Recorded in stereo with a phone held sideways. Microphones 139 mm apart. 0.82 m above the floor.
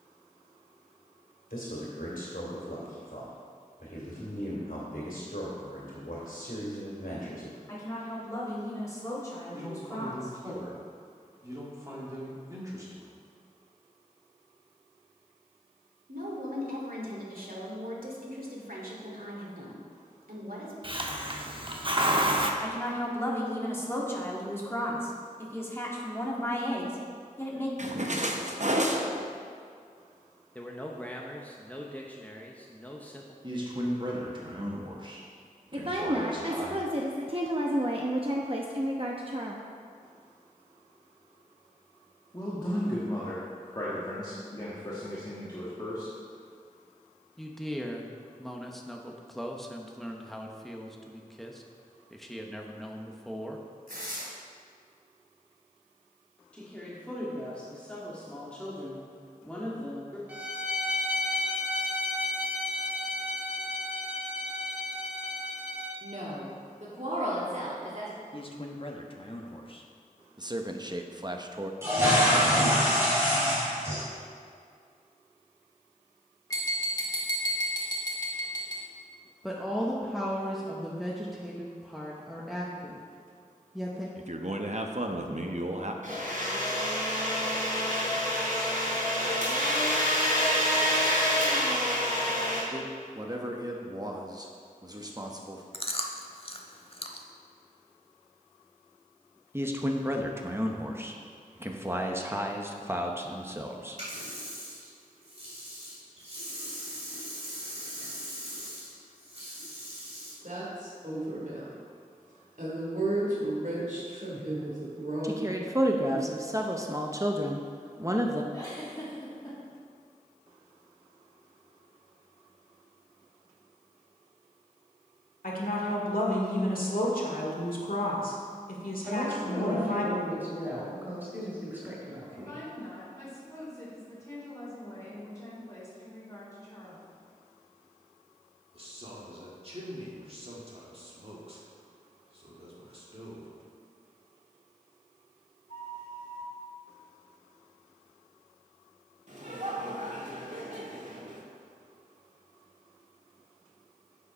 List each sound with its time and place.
1.5 s a man speaking: 75° left (ahead or behind), 2.5 m
7.7 s a woman speaking: 20° left (ahead or behind), 3 m
9.5 s a man speaking: 20° right (ahead or behind), 2.5 m
16.1 s a woman speaking: 80° right, 2 m
20.8 s a hiss: 35° right (ahead or behind), 0.7 m
22.6 s a woman speaking: 15° left (ahead or behind), 1.5 m
27.8 s a splash: 55° right (ahead or behind), 0.7 m
30.6 s a man speaking: 10° left (ahead or behind), 0.7 m
33.4 s a man speaking: 35° right (ahead or behind), 1.6 m
35.7 s a woman speaking: 40° right (ahead or behind), 0.7 m
42.3 s a man speaking: 30° left (ahead or behind), 1.4 m
47.4 s a man speaking: centre (ahead or behind), 0.9 m
53.9 s tearing paper: 75° right (ahead or behind), 2 m
56.5 s a woman speaking: 10° left (ahead or behind), 1.4 m
60.3 s a violin: 10° right (ahead or behind), 1.3 m
66.0 s a woman speaking: 55° right (ahead or behind), 1.4 m
68.3 s a man speaking: 40° left (ahead or behind), 1.0 m
70.4 s a man speaking: 30° right (ahead or behind), 0.6 m
71.8 s a toilet flushing: 20° right (ahead or behind), 3.5 m
76.5 s tapping: 25° left (ahead or behind), 1.6 m
79.4 s a woman speaking: centre (ahead or behind), 0.9 m
84.2 s a man speaking: 50° right (ahead or behind), 0.7 m
86.0 s a blender: 65° right (ahead or behind), 3.5 m
92.7 s a man speaking: 25° right (ahead or behind), 0.8 m
95.7 s chewing: 40° left (ahead or behind), 0.7 m
99.5 s a man speaking: 15° right (ahead or behind), 0.8 m
104.0 s a running tap: 45° right (ahead or behind), 2.5 m
110.4 s a woman speaking: 60° right (ahead or behind), 3 m
115.2 s a woman speaking: 20° right (ahead or behind), 0.6 m
118.5 s a giggle: 25° left (ahead or behind), 2 m
125.4 s a woman speaking: 80° left, 1.9 m
129.0 s a woman speaking: 15° right (ahead or behind), 2 m
132.3 s a woman speaking: 20° left (ahead or behind), 3.5 m
138.7 s a man speaking: 40° right (ahead or behind), 1.8 m
145.7 s a flute: 65° left (ahead or behind), 2.5 m
149.3 s laughter: 60° right (ahead or behind), 1.9 m